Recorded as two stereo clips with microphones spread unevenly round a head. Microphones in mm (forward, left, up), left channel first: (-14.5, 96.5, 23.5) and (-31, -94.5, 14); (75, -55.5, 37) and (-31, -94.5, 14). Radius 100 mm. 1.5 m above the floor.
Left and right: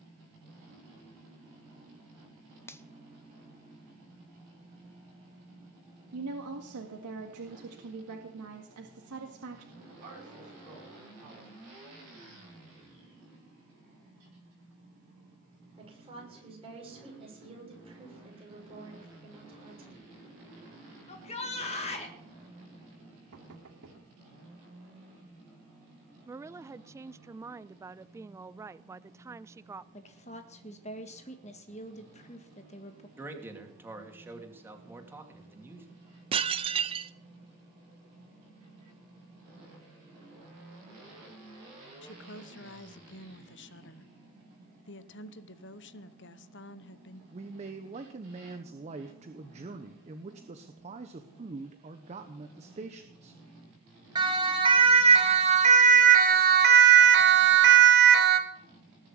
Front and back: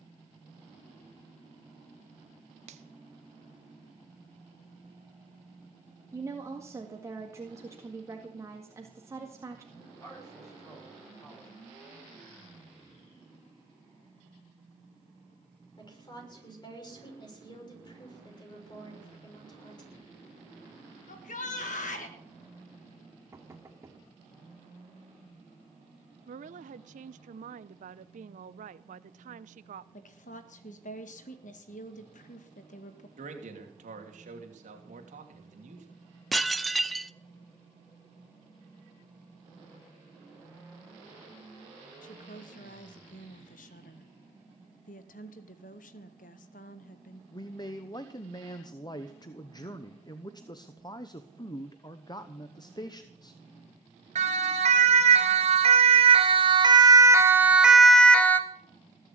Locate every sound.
2.7 s a finger snap: 165° left, 0.9 m
6.1 s a woman speaking: 95° right, 1.9 m
9.7 s a man speaking: 40° right, 10 m
15.8 s a woman speaking: 30° right, 6.5 m
21.1 s a shout: 25° left, 2.5 m
23.3 s knocking: 90° right, 2 m
26.3 s a woman speaking: 170° right, 0.5 m
29.9 s a woman speaking: 25° left, 1.6 m
33.2 s a man speaking: 175° right, 3 m
36.3 s dishes clattering: 50° right, 0.6 m
42.0 s a woman speaking: 50° left, 0.8 m
47.3 s a man speaking: 35° right, 1.0 m
54.1 s a siren: 160° right, 3 m; by 58.4 s 60° right, 1.6 m